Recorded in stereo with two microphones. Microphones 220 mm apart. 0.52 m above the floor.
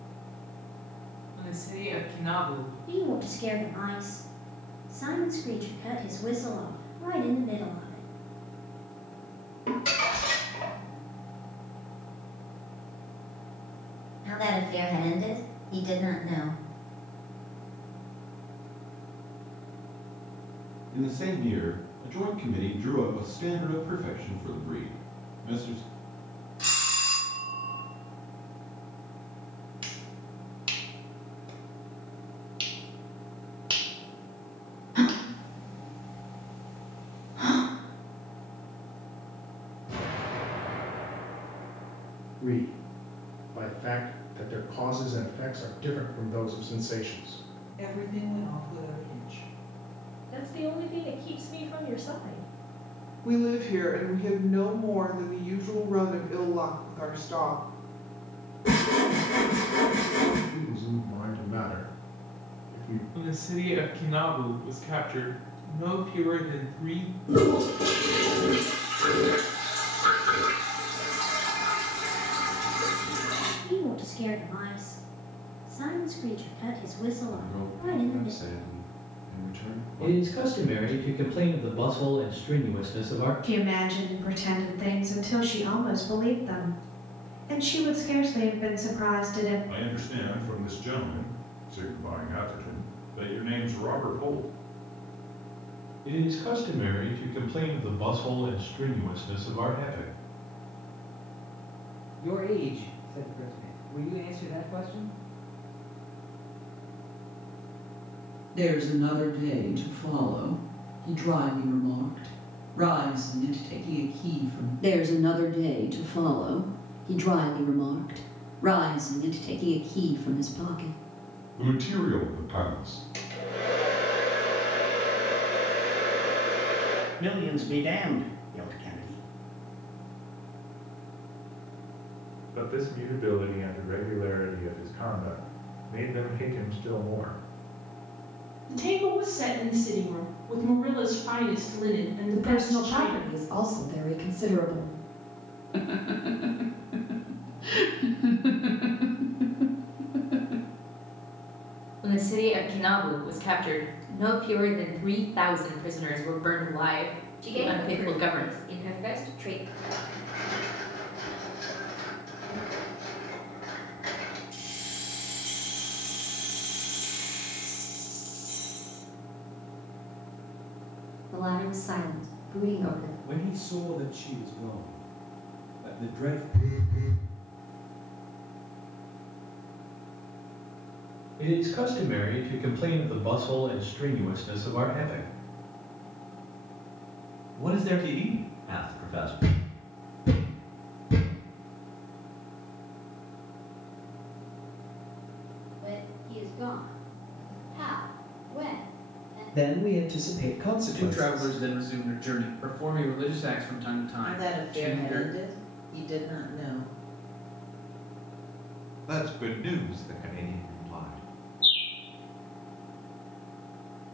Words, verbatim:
In the city of Kinabu. You want to scare the mice. Simon Screecher cut his whistle off, right in the middle of it. How that affair had ended, he did not know. In the same year, a joint committee drew up a standard of perfection for the breed. Mister Read, by the fact that their causes and effects are different from those of sensations. Everything went off without a hitch. That's the only thing that keeps me from your side. We live here, and we have no more than the usual run of ill luck with our stock. We resumed mind and matter. If we... When the city of Kinabu was captured, no fewer than three... You want to scare the mice. Simon Screecher cut his whistle off, right in the middle. In return, it is customary to complain of the bustle and strenuousness of our... She imagined and pretended things until she almost believed them. And she would scarcely have been surprised at it. I understand from this gentleman, signifying Atherton, that your name's Robert Holt. It is customary to complain of the bustle and strenuousness of our epoch. Your age, said the president. Will you answer that question? There's another day to follow, he dryly remarked, rising and taking a key from... There's another day to follow, he dryly remarked, rising and taking a key from his pocket. The material of the panels. Millions be damned, yelled Kennedy. But this mutability and irregularity of his conduct made them hate him still more. The table was set in the sitting room, with Marilla's finest linen and the, the personal property is also very considerable. When the city of Kinabu was captured, no fewer than three thousand prisoners were burned alive. She gave the unfaithful government in her first trip. The latter was silent, brooding over the... When he saw that she was gone, that the dreadful... It is customary to complain of the bustle and strenuousness of our epoch. What is there to eat? Asked the professor. But he is gone. How? When? Then we anticipate consequences. The two travelers then resumed their journey, performing religious acts from time to time. How that affair had ended, he did not know. That's good news, the Canadian replied.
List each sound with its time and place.
1.4 s a woman speaking: 45° left (ahead or behind), 1.3 m
2.9 s a woman speaking: 15° left (ahead or behind), 1.1 m
9.7 s crumpling: 45° left (ahead or behind), 1.2 m
14.2 s a woman speaking: 65° left (ahead or behind), 1.8 m
20.9 s a man speaking: 40° right (ahead or behind), 1.7 m
26.6 s a bell: 65° left (ahead or behind), 1.4 m
29.8 s a finger snap: 25° right (ahead or behind), 0.6 m
35.0 s a gasp: 45° left (ahead or behind), 1.9 m
39.9 s an explosion: 60° left (ahead or behind), 1.6 m
42.4 s a man speaking: 35° left (ahead or behind), 1.6 m
47.8 s a woman speaking: 45° left (ahead or behind), 1.6 m
50.3 s a woman speaking: 45° left (ahead or behind), 1.0 m
53.2 s a woman speaking: 10° left (ahead or behind), 0.7 m
58.6 s sawing: 70° left (ahead or behind), 0.9 m
60.5 s a man speaking: 30° left (ahead or behind), 0.8 m
63.1 s a woman speaking: 35° right (ahead or behind), 1.6 m
67.3 s a toilet flushing: 55° left (ahead or behind), 1.9 m
73.6 s a woman speaking: 25° left (ahead or behind), 1.0 m
77.3 s a man speaking: 45° left (ahead or behind), 1.4 m
80.0 s a man speaking: 35° left (ahead or behind), 1.0 m
83.4 s a woman speaking: 55° left (ahead or behind), 1.5 m
89.7 s a man speaking: 45° right (ahead or behind), 1.2 m
96.0 s a man speaking: 25° right (ahead or behind), 0.9 m
102.2 s a man speaking: 25° left (ahead or behind), 0.8 m
108.5 s a woman speaking: 45° right (ahead or behind), 1.7 m
114.8 s a woman speaking: 35° left (ahead or behind), 0.8 m
121.6 s a man speaking: 30° right (ahead or behind), 1.1 m
123.1 s a hair dryer: 55° left (ahead or behind), 0.8 m
127.2 s a man speaking: 30° right (ahead or behind), 1.0 m
132.6 s a man speaking: 45° right (ahead or behind), 1.0 m
138.7 s a woman speaking: 20° right (ahead or behind), 1.3 m
142.3 s a woman speaking: 15° right (ahead or behind), 1.3 m
145.7 s laughter: 25° left (ahead or behind), 0.7 m
152.0 s a woman speaking: 25° left (ahead or behind), 0.8 m
157.4 s a woman speaking: 35° right (ahead or behind), 1.5 m
159.7 s a rattle: 50° left (ahead or behind), 1.6 m
164.5 s keys jangling: 45° left (ahead or behind), 0.9 m
171.3 s a woman speaking: 15° left (ahead or behind), 1.1 m
173.2 s a man speaking: 40° right (ahead or behind), 1.1 m
176.5 s a phone buzzing: 55° right (ahead or behind), 1.2 m
181.4 s a man speaking: 15° right (ahead or behind), 1.4 m
187.6 s a man speaking: 25° right (ahead or behind), 1.3 m
189.4 s a thud: 70° left (ahead or behind), 1.2 m
195.8 s a woman speaking: 25° right (ahead or behind), 1.8 m
199.5 s a man speaking: 65° left (ahead or behind), 1.9 m
200.9 s a man speaking: 20° right (ahead or behind), 1.3 m
204.2 s a woman speaking: 15° right (ahead or behind), 0.7 m
209.1 s a man speaking: 5° right (ahead or behind), 0.7 m
211.6 s a bird: 10° left (ahead or behind), 0.6 m